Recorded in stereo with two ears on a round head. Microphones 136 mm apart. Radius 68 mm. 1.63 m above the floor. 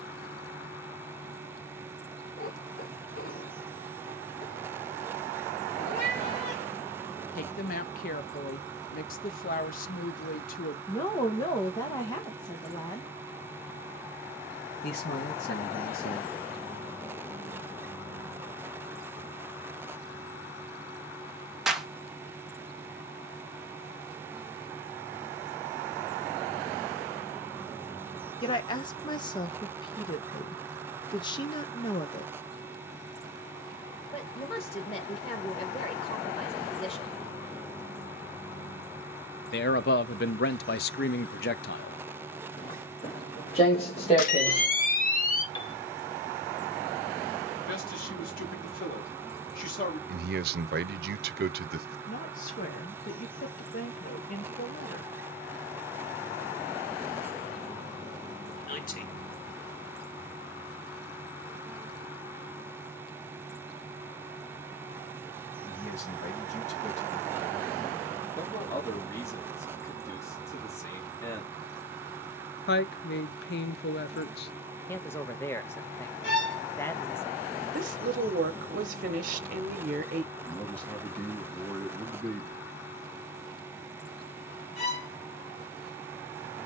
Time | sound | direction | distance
2.4 | a cat meowing | 55° left (ahead or behind) | 1.3 m
7.3 | a woman speaking | 60° left (ahead or behind) | 0.8 m
10.9 | a woman speaking | 25° left (ahead or behind) | 1.7 m
14.8 | a man speaking | 75° left (ahead or behind) | 1.6 m
21.7 | a clap | 5° right (ahead or behind) | 1.2 m
28.4 | a woman speaking | 30° left (ahead or behind) | 1.1 m
34.1 | a woman speaking | 35° left (ahead or behind) | 1.5 m
39.5 | a man speaking | 75° left (ahead or behind) | 0.6 m
42.6 | footsteps | 35° left (ahead or behind) | 4.5 m
44.2 | a camera shutter | 60° left (ahead or behind) | 1.2 m
45.5 | a piano | 30° left (ahead or behind) | 1.6 m
47.7 | a man speaking | 65° left (ahead or behind) | 4 m
50.1 | a man speaking | 70° right (ahead or behind) | 0.7 m
52.1 | a woman speaking | 60° left (ahead or behind) | 3 m
58.7 | a man speaking | 60° left (ahead or behind) | 1.4 m
65.6 | a man speaking | 50° left (ahead or behind) | 4 m
68.4 | a man speaking | 20° left (ahead or behind) | 2 m
72.7 | a woman speaking | 75° left (ahead or behind) | 0.7 m
74.9 | a man speaking | 15° left (ahead or behind) | 0.8 m
76.2 | a violin | 85° left | 3.5 m
77.7 | a woman speaking | 60° right (ahead or behind) | 1.4 m
80.5 | a man speaking | 10° left (ahead or behind) | 2.5 m
84.8 | a violin | 55° left (ahead or behind) | 4 m